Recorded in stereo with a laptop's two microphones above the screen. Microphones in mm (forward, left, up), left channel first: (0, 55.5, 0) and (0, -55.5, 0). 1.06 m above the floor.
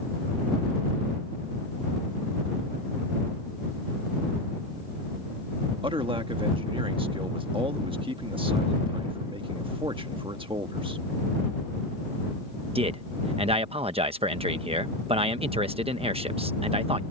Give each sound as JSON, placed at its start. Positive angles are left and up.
{"t": 5.8, "sound": "a man speaking", "side_deg": -50}
{"t": 12.8, "sound": "a man speaking", "side_deg": -60}